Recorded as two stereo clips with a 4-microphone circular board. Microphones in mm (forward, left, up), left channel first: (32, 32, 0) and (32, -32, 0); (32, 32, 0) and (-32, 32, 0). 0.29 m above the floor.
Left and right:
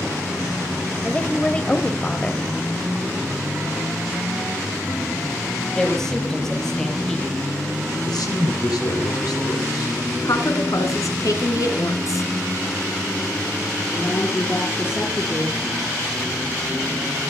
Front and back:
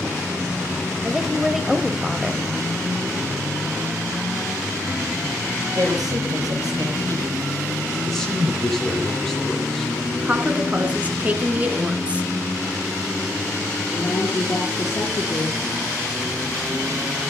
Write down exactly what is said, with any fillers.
As if he were the only father. Very secretive, said Stampede. It seemed that this area was theirs. Papa proposes taking me at once. Land you back receptively.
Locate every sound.
1.0 s a woman speaking: 110° left, 1.5 m
5.8 s a man speaking: 170° left, 7.5 m
8.1 s a man speaking: 85° left, 8 m
10.2 s a woman speaking: 115° left, 3.5 m
13.9 s a woman speaking: 40° left, 4.5 m